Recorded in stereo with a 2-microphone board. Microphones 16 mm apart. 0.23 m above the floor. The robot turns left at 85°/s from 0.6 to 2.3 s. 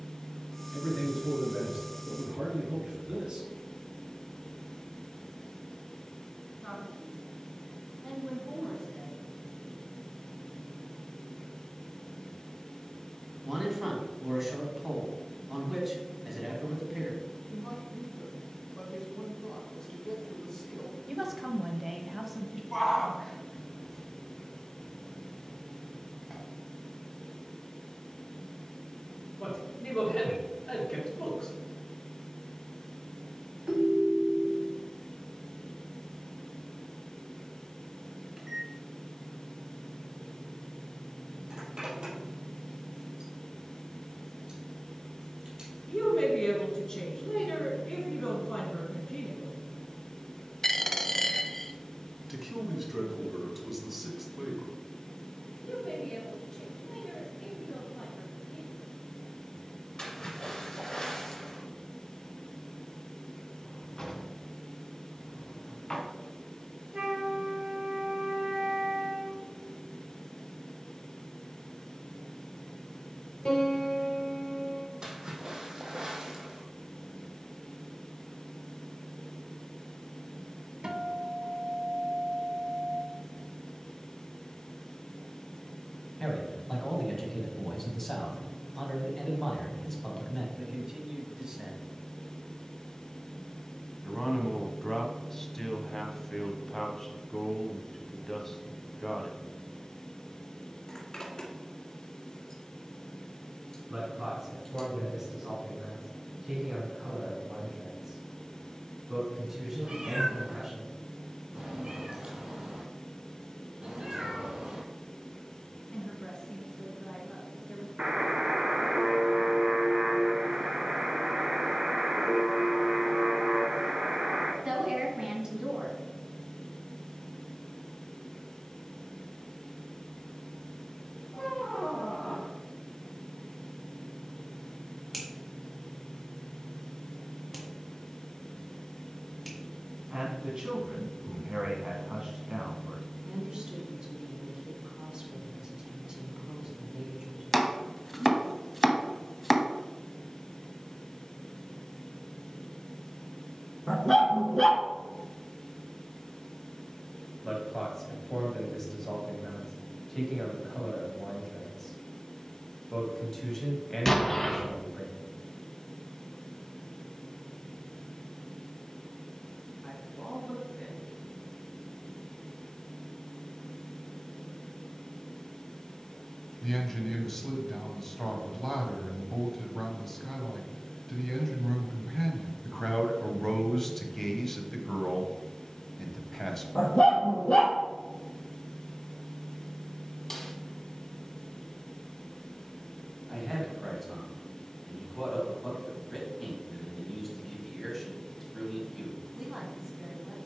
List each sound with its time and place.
0.7 s a man speaking: 55° left, 2.5 m; by 3.5 s 75° right, 2.5 m
6.6 s a man speaking: 35° left (ahead or behind), 2.5 m
13.4 s a man speaking: 5° right (ahead or behind), 1.8 m
17.5 s a woman speaking: 35° left (ahead or behind), 2.5 m
21.1 s a woman speaking: 5° right (ahead or behind), 1.0 m
22.7 s a shout: 10° left (ahead or behind), 1.7 m
29.4 s a man speaking: 65° left (ahead or behind), 3.5 m
33.7 s a ringtone: 30° right (ahead or behind), 1.0 m
38.4 s a microwave: 25° right (ahead or behind), 1.7 m
41.5 s a zipper: 55° right (ahead or behind), 3.5 m
45.9 s a woman speaking: 50° left (ahead or behind), 3 m
50.6 s a dropped coin: 25° left (ahead or behind), 0.6 m
52.3 s a man speaking: 5° right (ahead or behind), 1.8 m
55.6 s a woman speaking: 30° left (ahead or behind), 1.7 m
60.0 s a splash: 45° left (ahead or behind), 2 m
63.6 s a drawer: 40° left (ahead or behind), 1.3 m
66.9 s a flute: 65° right (ahead or behind), 2.5 m
73.5 s a piano: 55° left (ahead or behind), 2 m
75.0 s a splash: 50° right (ahead or behind), 1.7 m
80.8 s a guitar: 50° right (ahead or behind), 1.0 m
86.2 s a man speaking: 20° left (ahead or behind), 1.6 m
90.5 s a man speaking: 40° right (ahead or behind), 1.3 m
94.0 s a man speaking: 20° left (ahead or behind), 1.2 m
100.9 s a zipper: 55° left (ahead or behind), 1.9 m
103.9 s a man speaking: 20° right (ahead or behind), 2.5 m
109.8 s a cat meowing: 75° right (ahead or behind), 2.5 m
115.9 s a woman speaking: 65° left (ahead or behind), 2.5 m
118.0 s a buzzer: 55° right (ahead or behind), 0.9 m
124.6 s a woman speaking: 45° right (ahead or behind), 2.5 m
131.3 s a squeak: 80° left, 1.7 m
135.1 s a finger snap: 5° left (ahead or behind), 1.8 m
140.1 s a man speaking: 50° right (ahead or behind), 2 m
143.2 s a woman speaking: 50° right (ahead or behind), 1.6 m
147.5 s chopping: 5° left (ahead or behind), 0.8 m
153.9 s a dog barking: 20° left (ahead or behind), 1.1 m
157.4 s a man speaking: 20° left (ahead or behind), 1.4 m
164.1 s an explosion: 20° left (ahead or behind), 1.7 m
169.8 s a man speaking: 60° left (ahead or behind), 2.5 m
176.6 s a man speaking: 20° left (ahead or behind), 1.1 m
182.6 s a man speaking: 20° left (ahead or behind), 0.9 m
186.8 s a dog barking: 70° left (ahead or behind), 1.9 m
190.3 s a snare drum: 30° left (ahead or behind), 1.4 m
193.3 s a man speaking: 15° left (ahead or behind), 1.8 m
199.3 s a woman speaking: 25° right (ahead or behind), 2 m